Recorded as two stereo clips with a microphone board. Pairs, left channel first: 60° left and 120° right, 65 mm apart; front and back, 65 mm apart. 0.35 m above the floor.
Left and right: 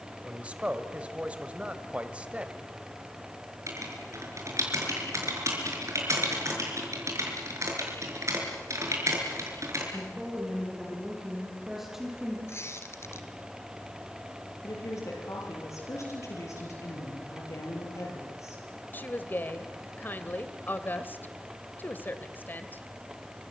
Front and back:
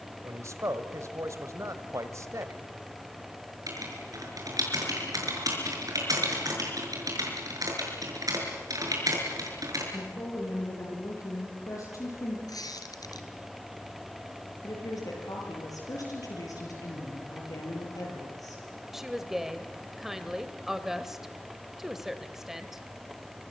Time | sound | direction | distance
0.2 | a man speaking | 175° left | 1.7 m
3.7 | writing | 155° right | 6 m
9.9 | a woman speaking | 35° right | 9.5 m
12.5 | a squeak | 15° left | 2 m
14.6 | a woman speaking | 25° left | 8.5 m
18.9 | a woman speaking | 100° left | 1.7 m